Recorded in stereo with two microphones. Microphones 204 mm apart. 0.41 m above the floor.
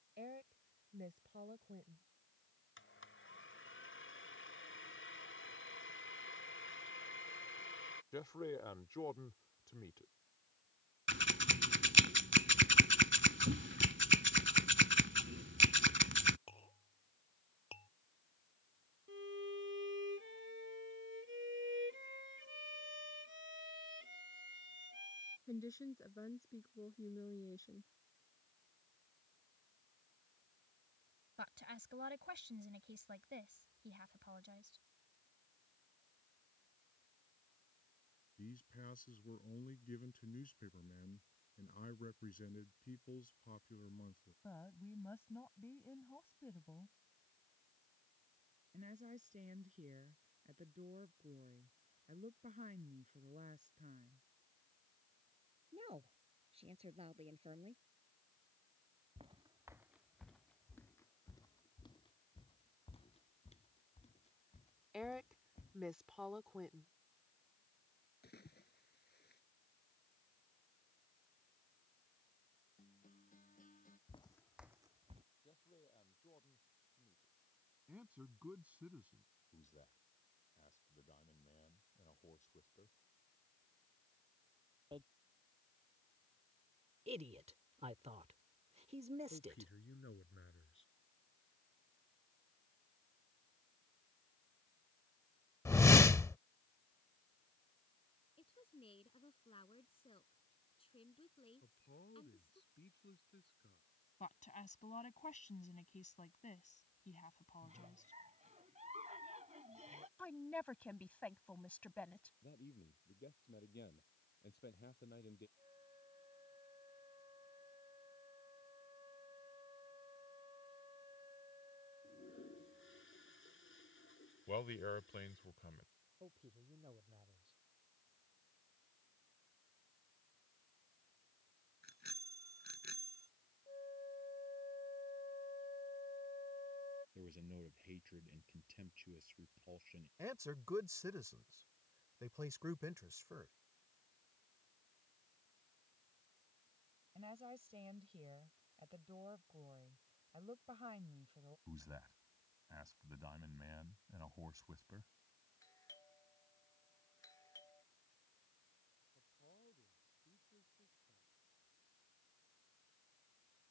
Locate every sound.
0.2 s a woman speaking: 60° right (ahead or behind)
2.8 s a blender: 75° left (ahead or behind)
8.1 s a man speaking: 20° left (ahead or behind)
11.1 s scissors: 70° right (ahead or behind)
16.5 s a clink: 30° left (ahead or behind)
19.1 s a violin: 80° right
25.5 s a woman speaking: 15° left (ahead or behind)
31.4 s a woman speaking: 60° right (ahead or behind)
38.4 s a man speaking: 45° left (ahead or behind)
44.4 s a woman speaking: 10° left (ahead or behind)
48.7 s a woman speaking: 35° right (ahead or behind)
55.7 s a woman speaking: 30° right (ahead or behind)
59.2 s footsteps: 30° right (ahead or behind); by 65.7 s 35° left (ahead or behind)
64.9 s a woman speaking: 5° right (ahead or behind)
68.2 s a splash: 55° left (ahead or behind)
72.8 s a guitar: 40° left (ahead or behind)
74.1 s footsteps: 30° left (ahead or behind); by 75.2 s 35° right (ahead or behind)
75.4 s a man speaking: 25° left (ahead or behind)
77.9 s a man speaking: 5° right (ahead or behind)
79.5 s a man speaking: 35° left (ahead or behind)
84.9 s hammering: 25° right (ahead or behind)
87.1 s a man speaking: 30° right (ahead or behind)
89.3 s a man speaking: 80° left
95.7 s a whoosh: 15° left (ahead or behind)
98.4 s a woman speaking: 30° left (ahead or behind)
101.6 s a man speaking: 60° left (ahead or behind)
104.2 s a woman speaking: 40° left (ahead or behind)
107.6 s a giggle: 35° right (ahead or behind)
110.2 s a woman speaking: 5° left (ahead or behind)
112.4 s a man speaking: 55° left (ahead or behind)
115.6 s a flute: 25° right (ahead or behind)
122.0 s a toilet flushing: 80° left
124.5 s a man speaking: 55° left (ahead or behind)
126.2 s a man speaking: 30° right (ahead or behind)
131.8 s a bicycle bell: 55° right (ahead or behind)
133.7 s a flute: 40° left (ahead or behind)
137.2 s a man speaking: 45° right (ahead or behind)
140.2 s a man speaking: 15° right (ahead or behind)
147.2 s a woman speaking: 30° right (ahead or behind)
151.7 s a man speaking: 15° right (ahead or behind)
155.6 s a doorbell: 15° left (ahead or behind)
159.2 s a man speaking: 75° left (ahead or behind)